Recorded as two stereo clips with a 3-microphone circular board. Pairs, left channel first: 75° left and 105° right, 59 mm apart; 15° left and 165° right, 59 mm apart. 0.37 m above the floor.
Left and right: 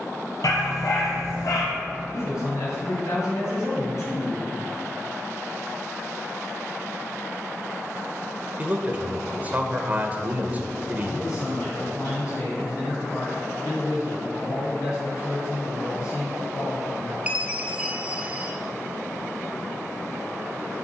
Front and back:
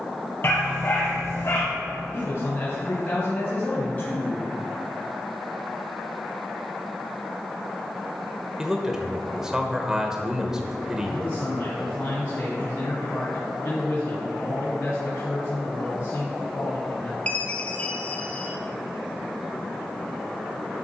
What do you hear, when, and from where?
0.4 s a dog barking: 65° left, 3 m; by 1.6 s 60° left, 4 m
2.1 s a man speaking: 70° left, 3 m
8.6 s a man speaking: 100° right, 1.1 m
11.1 s a man speaking: 60° left, 3 m
17.3 s a chime: 45° right, 0.7 m